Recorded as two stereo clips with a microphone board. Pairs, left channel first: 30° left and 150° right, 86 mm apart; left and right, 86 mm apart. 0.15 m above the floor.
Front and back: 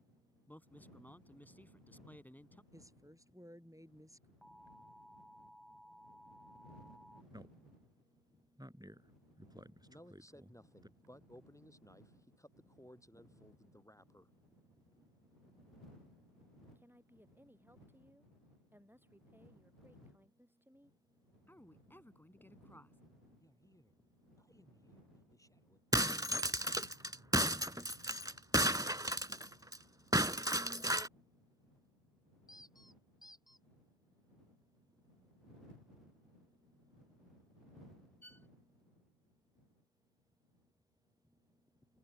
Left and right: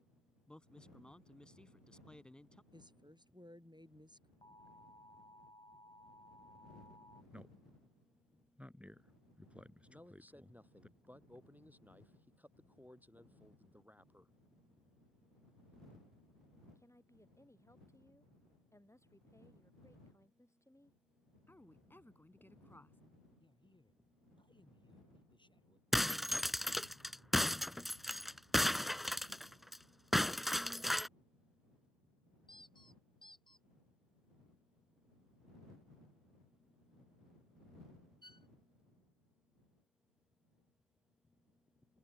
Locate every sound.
0.5 s a man speaking: 30° left
2.7 s a woman speaking: 105° right
4.4 s an alarm: 115° left
7.3 s a man speaking: 160° right
9.9 s a man speaking: 20° right
16.8 s a woman speaking: 145° left
21.5 s a woman speaking: 60° left
23.4 s a man speaking: 80° left
25.9 s breaking glass: straight behind
32.5 s a squeak: 70° left
38.2 s a violin: 100° left